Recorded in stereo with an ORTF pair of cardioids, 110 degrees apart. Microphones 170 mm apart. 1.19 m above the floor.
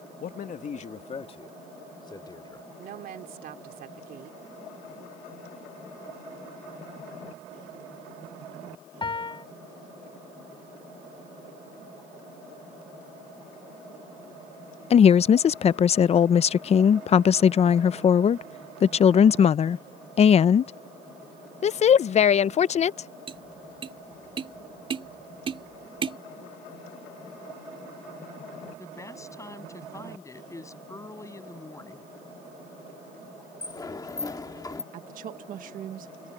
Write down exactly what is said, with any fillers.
What men are these you refer to? Said Deirdre. No men stopped us at the gate. And here is Missus Pepper, said old Mister King, pompously drawing her forward, the children's mother. And... This is very unfortunate. The best time to find it is early in the morning. At the chopped mushrooms,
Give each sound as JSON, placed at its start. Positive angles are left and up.
{"t": 0.2, "sound": "a man speaking", "azimuth_deg": 60}
{"t": 2.8, "sound": "a woman speaking", "azimuth_deg": -60}
{"t": 9.0, "sound": "a piano", "azimuth_deg": 30}
{"t": 14.9, "sound": "a woman speaking", "azimuth_deg": 40}
{"t": 21.6, "sound": "a woman speaking", "azimuth_deg": 40}
{"t": 23.3, "sound": "tapping", "azimuth_deg": -30}
{"t": 28.8, "sound": "a woman speaking", "azimuth_deg": 15}
{"t": 33.6, "sound": "a sliding door", "azimuth_deg": 20}
{"t": 34.9, "sound": "a woman speaking", "azimuth_deg": -60}